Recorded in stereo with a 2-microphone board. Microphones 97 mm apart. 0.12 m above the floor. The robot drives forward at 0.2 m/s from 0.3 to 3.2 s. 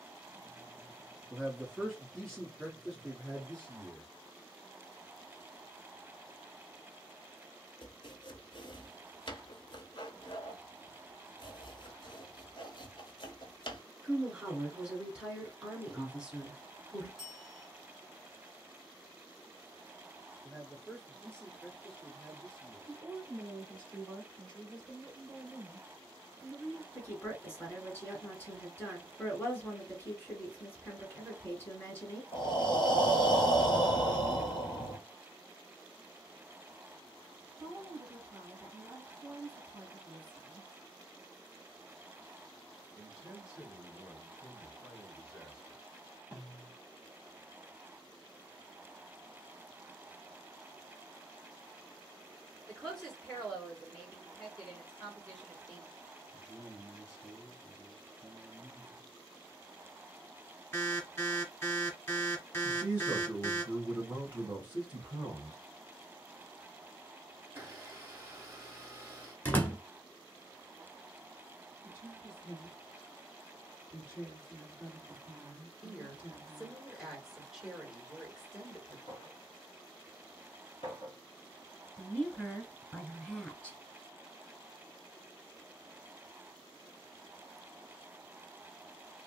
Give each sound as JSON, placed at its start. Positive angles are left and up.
{"t": 1.3, "sound": "a man speaking", "side_deg": 5, "distance_m": 1.1}
{"t": 7.8, "sound": "chopping", "side_deg": 55, "distance_m": 0.5}
{"t": 14.0, "sound": "a woman speaking", "side_deg": -10, "distance_m": 1.4}
{"t": 17.2, "sound": "a bell", "side_deg": -5, "distance_m": 2.0}
{"t": 20.4, "sound": "a man speaking", "side_deg": 10, "distance_m": 1.4}
{"t": 22.9, "sound": "a woman speaking", "side_deg": 10, "distance_m": 1.1}
{"t": 26.9, "sound": "a woman speaking", "side_deg": 20, "distance_m": 1.6}
{"t": 32.3, "sound": "breathing", "side_deg": 50, "distance_m": 1.1}
{"t": 37.6, "sound": "a woman speaking", "side_deg": -20, "distance_m": 1.8}
{"t": 43.0, "sound": "a man speaking", "side_deg": -10, "distance_m": 1.7}
{"t": 46.3, "sound": "a snare drum", "side_deg": -15, "distance_m": 1.6}
{"t": 52.7, "sound": "a woman speaking", "side_deg": 10, "distance_m": 1.9}
{"t": 56.3, "sound": "a man speaking", "side_deg": -15, "distance_m": 1.5}
{"t": 60.7, "sound": "an alarm", "side_deg": 20, "distance_m": 1.4}
{"t": 62.6, "sound": "a man speaking", "side_deg": -20, "distance_m": 1.6}
{"t": 67.4, "sound": "a blender", "side_deg": -25, "distance_m": 1.3}
{"t": 69.5, "sound": "a door slam", "side_deg": 20, "distance_m": 0.9}
{"t": 71.8, "sound": "a woman speaking", "side_deg": -25, "distance_m": 2.0}
{"t": 75.8, "sound": "a woman speaking", "side_deg": -5, "distance_m": 1.9}
{"t": 79.1, "sound": "a clink", "side_deg": 50, "distance_m": 2.0}
{"t": 82.0, "sound": "a woman speaking", "side_deg": 5, "distance_m": 1.2}